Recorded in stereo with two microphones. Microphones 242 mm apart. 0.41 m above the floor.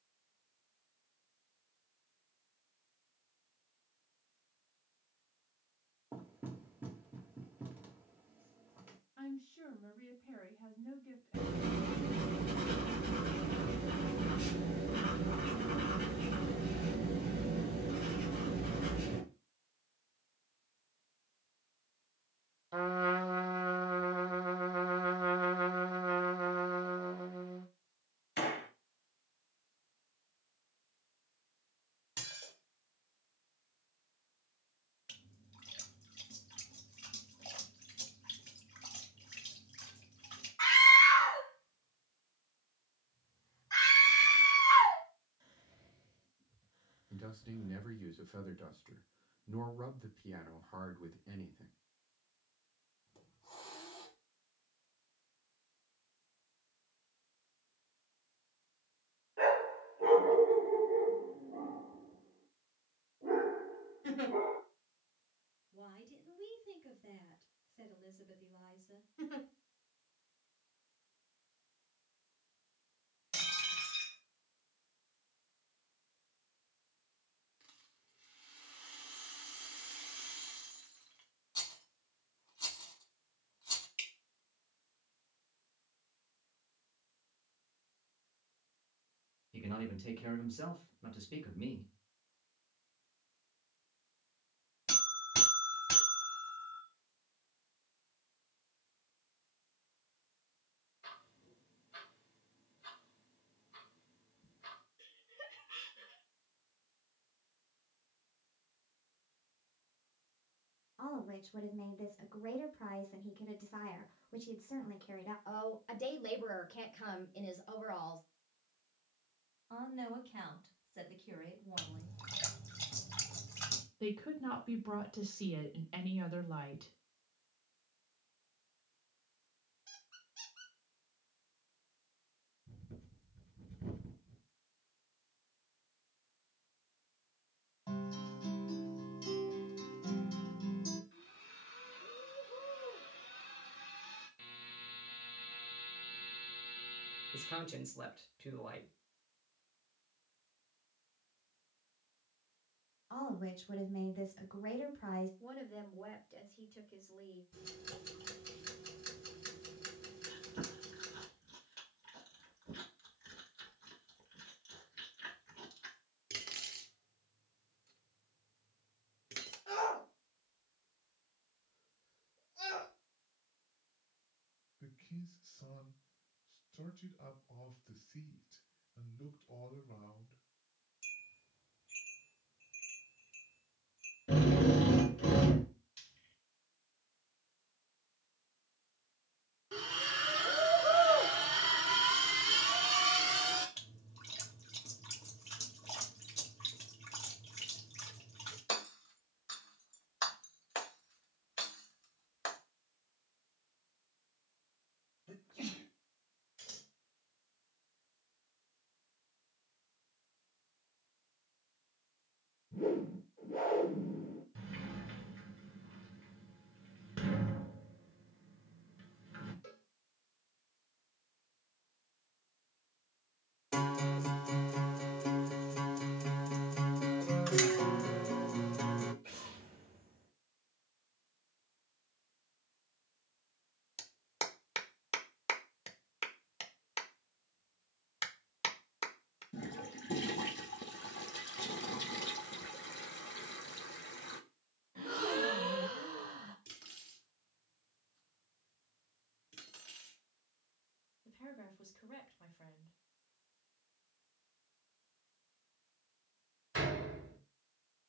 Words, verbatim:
I'm sure Maria Perry has no gift at Dusting, never use a feather duster, nor rub the piano hard with anything. Why didn't we think of that? Said Elizabeth Eliza. He cannot even take care of himself, not to speak of me. All of which would have made this a greater prize than he could desire, which he had certainly carried out. Oh, a day laborer can't come in his overalls. On no account, said the curate warmly. They could not be brought to see it in any other light. His conscience leapt to the light. All of which would have made this a greater prize. One of them wept as he took his leave. The king's son started up off the seat and looked all around. The paragraph was correct, my friend.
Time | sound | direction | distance
6.1 | knocking | 10° right (ahead or behind) | 0.8 m
9.2 | a woman speaking | 30° left (ahead or behind) | 1.6 m
11.3 | writing | 40° right (ahead or behind) | 2.0 m
22.7 | a trumpet | 20° right (ahead or behind) | 0.7 m
28.4 | a gunshot | 45° left (ahead or behind) | 0.6 m
32.2 | dishes clattering | 50° right (ahead or behind) | 0.8 m
35.1 | a splash | 45° left (ahead or behind) | 1.2 m
40.6 | a scream | 15° left (ahead or behind) | 1.2 m
45.4 | whispering | 15° right (ahead or behind) | 1.2 m
47.1 | a man speaking | 20° right (ahead or behind) | 0.8 m
53.1 | a hiss | 20° left (ahead or behind) | 0.7 m
59.4 | a dog barking | 60° right (ahead or behind) | 1.7 m
64.0 | a giggle | 45° right (ahead or behind) | 1.6 m
65.7 | a woman speaking | 50° right (ahead or behind) | 2 m
69.2 | a giggle | 65° left (ahead or behind) | 0.7 m
73.3 | dishes clattering | 40° right (ahead or behind) | 1.6 m
77.6 | a rattle | 5° right (ahead or behind) | 1.0 m
81.5 | a rattle | 20° left (ahead or behind) | 0.8 m
84.0 | dripping | 10° right (ahead or behind) | 1.0 m
89.5 | a man speaking | 30° right (ahead or behind) | 2.0 m
94.9 | a buzzer | 40° left (ahead or behind) | 2 m
101.0 | ticking | 45° left (ahead or behind) | 1.2 m
105.0 | laughter | 15° right (ahead or behind) | 0.9 m
111.0 | a woman speaking | 45° left (ahead or behind) | 1.1 m
115.5 | a woman speaking | 30° left (ahead or behind) | 0.8 m
119.7 | a woman speaking | 50° right (ahead or behind) | 1.5 m
121.8 | a splash | 10° left (ahead or behind) | 0.8 m
124.0 | a woman speaking | 20° right (ahead or behind) | 1.1 m
129.9 | a squeak | 50° right (ahead or behind) | 1.3 m
132.7 | breathing | 55° right (ahead or behind) | 1.9 m
137.9 | a guitar | 20° left (ahead or behind) | 0.9 m
141.1 | a splash | 55° left (ahead or behind) | 0.7 m
144.4 | a buzzer | 40° left (ahead or behind) | 1.1 m
147.3 | a man speaking | centre (ahead or behind) | 1.3 m
153.1 | a woman speaking | 60° left (ahead or behind) | 1.4 m
155.4 | a woman speaking | 10° left (ahead or behind) | 1.1 m
157.5 | ticking | 50° right (ahead or behind) | 1.8 m
160.2 | chewing | 40° right (ahead or behind) | 1.5 m
166.3 | cutlery clinking | 40° right (ahead or behind) | 0.6 m
169.7 | a shout | 25° left (ahead or behind) | 1.4 m
174.8 | a man speaking | 50° left (ahead or behind) | 1.4 m
181.0 | a bell | 20° left (ahead or behind) | 1.5 m
184.3 | a drill | 70° left (ahead or behind) | 1.0 m
186.0 | frying | 25° left (ahead or behind) | 1.5 m
189.7 | a splash | 30° right (ahead or behind) | 0.9 m
193.8 | a splash | 25° left (ahead or behind) | 0.9 m
198.7 | hammering | 50° left (ahead or behind) | 0.8 m
205.3 | a sneeze | 25° right (ahead or behind) | 1.7 m
206.6 | scissors | 55° right (ahead or behind) | 1.6 m
212.7 | a whoosh | 35° left (ahead or behind) | 0.6 m
214.6 | a sliding door | 55° right (ahead or behind) | 0.7 m
219.6 | a cowbell | 70° left (ahead or behind) | 1.2 m
223.7 | a guitar | centre (ahead or behind) | 0.6 m
229.2 | an explosion | 40° right (ahead or behind) | 1.5 m
234.0 | a clap | 25° left (ahead or behind) | 0.6 m
239.5 | a toilet flushing | 50° left (ahead or behind) | 0.5 m
244.9 | a gasp | 35° right (ahead or behind) | 0.9 m
246.7 | cutlery clinking | 65° right (ahead or behind) | 1.2 m
251.2 | a woman speaking | 30° left (ahead or behind) | 1.5 m
256.7 | a door slam | 65° right (ahead or behind) | 1.6 m